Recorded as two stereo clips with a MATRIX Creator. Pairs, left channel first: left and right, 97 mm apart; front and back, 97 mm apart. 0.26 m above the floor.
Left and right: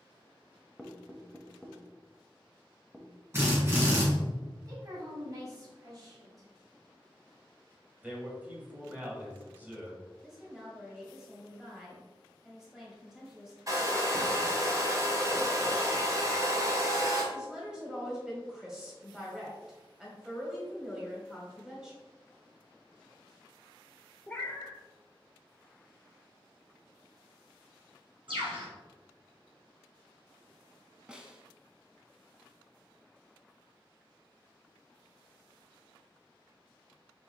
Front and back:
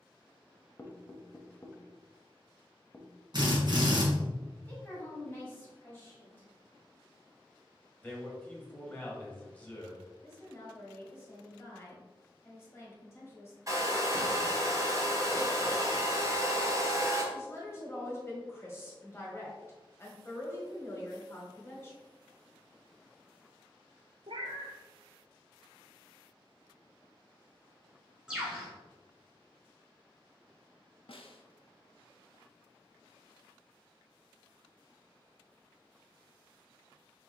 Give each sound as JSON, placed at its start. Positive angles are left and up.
{"t": 0.8, "sound": "knocking", "azimuth_deg": -5, "distance_m": 0.6}
{"t": 3.3, "sound": "a drill", "azimuth_deg": -150, "distance_m": 1.6}
{"t": 4.7, "sound": "a woman speaking", "azimuth_deg": -60, "distance_m": 2.0}
{"t": 8.0, "sound": "a man speaking", "azimuth_deg": -45, "distance_m": 1.1}
{"t": 10.2, "sound": "a woman speaking", "azimuth_deg": -10, "distance_m": 1.5}
{"t": 13.7, "sound": "a hair dryer", "azimuth_deg": -135, "distance_m": 0.9}
{"t": 17.3, "sound": "a woman speaking", "azimuth_deg": -15, "distance_m": 1.4}
{"t": 24.3, "sound": "a cat meowing", "azimuth_deg": 165, "distance_m": 0.5}
{"t": 28.3, "sound": "a bird", "azimuth_deg": -100, "distance_m": 1.9}
{"t": 31.1, "sound": "a snare drum", "azimuth_deg": -10, "distance_m": 0.6}